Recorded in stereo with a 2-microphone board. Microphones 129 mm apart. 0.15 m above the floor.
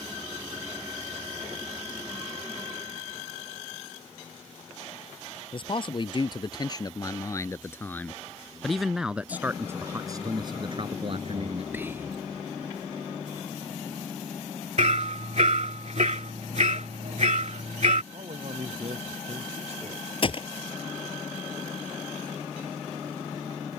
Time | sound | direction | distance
5.5 | a man speaking | 40° left (ahead or behind) | ?
11.7 | whispering | 15° right (ahead or behind) | ?
14.8 | hammering | 65° right (ahead or behind) | ?
18.1 | a man speaking | 55° right (ahead or behind) | ?
20.2 | a gunshot | 45° left (ahead or behind) | ?